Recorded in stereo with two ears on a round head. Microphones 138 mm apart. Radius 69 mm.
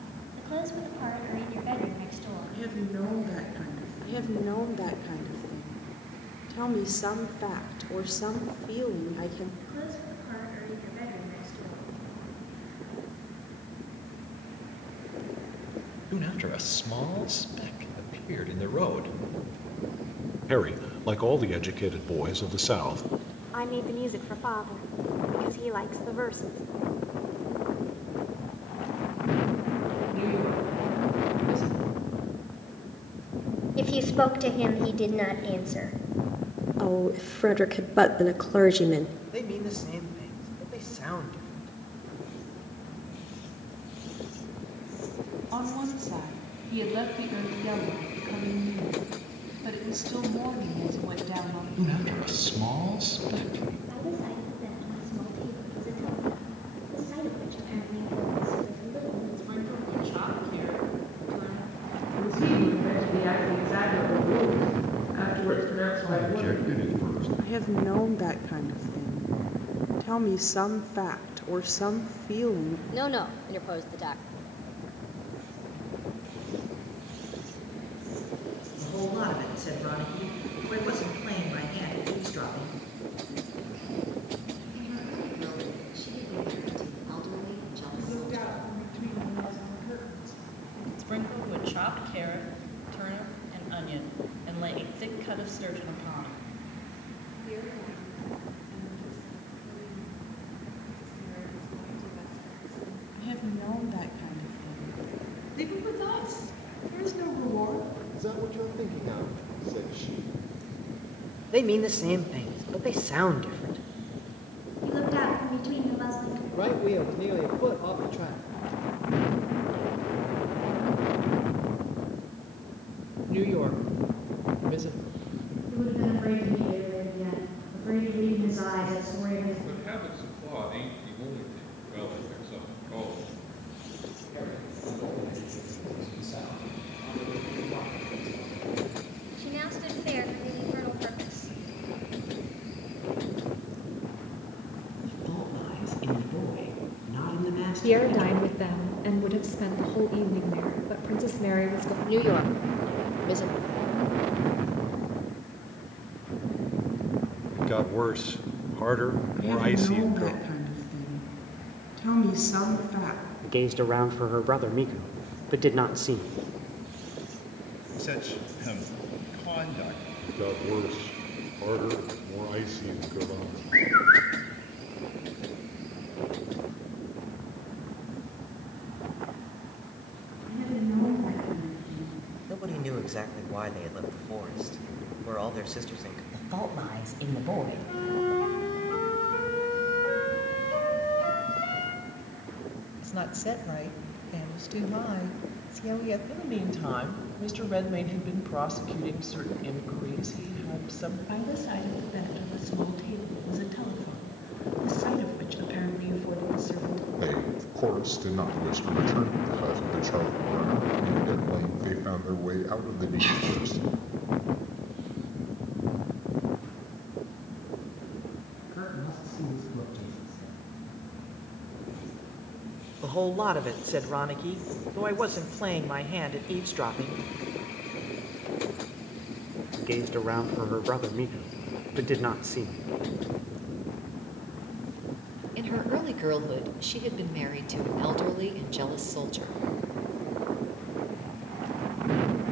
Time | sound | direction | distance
0.4 | a woman speaking | 40° right (ahead or behind) | 2.5 m
2.5 | a woman speaking | 5° left (ahead or behind) | 5 m
4.0 | a woman speaking | 30° left (ahead or behind) | 1.4 m
9.6 | a woman speaking | 65° right (ahead or behind) | 6 m
16.1 | a man speaking | 50° left (ahead or behind) | 1.6 m
20.5 | a man speaking | centre (ahead or behind) | 1.0 m
23.5 | a woman speaking | 10° left (ahead or behind) | 1.1 m
30.1 | a woman speaking | 55° right (ahead or behind) | 5.5 m
33.8 | a woman speaking | 5° left (ahead or behind) | 1.8 m
36.8 | a woman speaking | centre (ahead or behind) | 0.8 m
39.3 | a man speaking | 5° left (ahead or behind) | 2 m
45.5 | a woman speaking | 30° right (ahead or behind) | 3 m
51.8 | a man speaking | 35° right (ahead or behind) | 3 m
53.9 | a woman speaking | 15° right (ahead or behind) | 8.5 m
59.4 | a woman speaking | 35° right (ahead or behind) | 4.5 m
62.2 | a woman speaking | 15° left (ahead or behind) | 4 m
66.0 | a man speaking | 5° left (ahead or behind) | 3 m
67.4 | a woman speaking | 20° left (ahead or behind) | 0.8 m
72.9 | a woman speaking | 25° left (ahead or behind) | 0.8 m
78.8 | a man speaking | 70° left (ahead or behind) | 6.5 m
84.8 | a woman speaking | 30° right (ahead or behind) | 5.5 m
88.0 | a woman speaking | 65° left (ahead or behind) | 7.5 m
91.0 | a woman speaking | 50° right (ahead or behind) | 2.5 m
97.4 | a woman speaking | centre (ahead or behind) | 7 m
103.2 | a woman speaking | 35° left (ahead or behind) | 2.5 m
105.6 | a woman speaking | 70° left (ahead or behind) | 3.5 m
108.1 | a man speaking | 35° right (ahead or behind) | 1.5 m
111.5 | a man speaking | 10° right (ahead or behind) | 1.2 m
114.8 | a woman speaking | 75° left (ahead or behind) | 6 m
116.5 | a man speaking | 45° left (ahead or behind) | 1.1 m
123.3 | a woman speaking | 45° right (ahead or behind) | 1.3 m
125.7 | a woman speaking | 15° right (ahead or behind) | 6 m
129.7 | a man speaking | 10° right (ahead or behind) | 6 m
134.3 | a man speaking | 25° left (ahead or behind) | 9.5 m
139.4 | a woman speaking | 60° right (ahead or behind) | 1.9 m
145.1 | a woman speaking | 50° left (ahead or behind) | 5 m
147.8 | a woman speaking | 55° left (ahead or behind) | 1.2 m
152.1 | a woman speaking | 30° left (ahead or behind) | 0.8 m
157.5 | a man speaking | 5° left (ahead or behind) | 1.1 m
159.4 | a woman speaking | 75° left (ahead or behind) | 3.5 m
163.4 | a man speaking | 25° right (ahead or behind) | 0.9 m
168.0 | a man speaking | 60° left (ahead or behind) | 2 m
170.2 | a man speaking | 40° right (ahead or behind) | 1.3 m
173.7 | a bird | 20° left (ahead or behind) | 1.6 m
180.5 | a woman speaking | 70° right (ahead or behind) | 4 m
182.5 | a man speaking | 5° right (ahead or behind) | 1.9 m
186.3 | a woman speaking | 20° right (ahead or behind) | 2.5 m
187.9 | a flute | 35° left (ahead or behind) | 2.5 m
193.0 | a woman speaking | 40° left (ahead or behind) | 1.6 m
196.3 | a woman speaking | 5° left (ahead or behind) | 2.5 m
201.3 | a woman speaking | 65° left (ahead or behind) | 3.5 m
207.2 | a man speaking | 25° right (ahead or behind) | 1.7 m
213.2 | whispering | 50° right (ahead or behind) | 3 m
218.7 | a man speaking | 75° left (ahead or behind) | 3 m
223.0 | a man speaking | 10° right (ahead or behind) | 1.1 m
229.8 | a man speaking | 15° right (ahead or behind) | 0.9 m
235.6 | a woman speaking | 45° right (ahead or behind) | 1.3 m